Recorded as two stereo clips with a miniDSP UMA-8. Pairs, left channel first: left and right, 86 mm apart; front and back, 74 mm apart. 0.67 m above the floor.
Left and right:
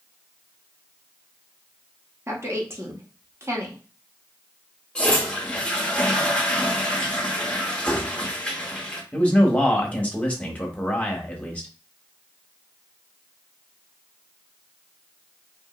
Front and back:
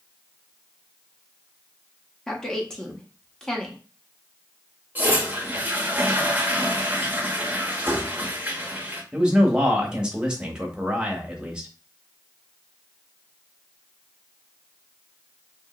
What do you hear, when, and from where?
2.3 s a woman speaking: 75° right, 0.8 m
5.0 s a toilet flushing: 150° left, 0.7 m
9.1 s a man speaking: 130° left, 0.9 m